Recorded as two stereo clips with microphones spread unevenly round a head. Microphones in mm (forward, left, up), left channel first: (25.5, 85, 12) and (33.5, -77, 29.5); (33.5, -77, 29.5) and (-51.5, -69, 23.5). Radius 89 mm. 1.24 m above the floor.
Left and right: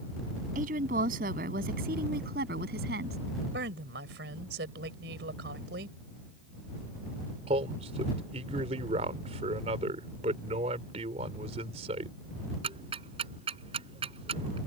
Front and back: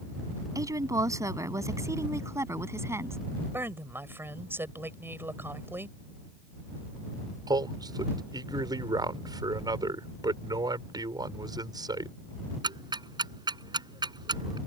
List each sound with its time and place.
0.6 s a woman speaking: 135° right; by 3.2 s 125° right
3.5 s a woman speaking: 120° right
7.5 s a man speaking: 145° right
12.6 s ticking: 150° right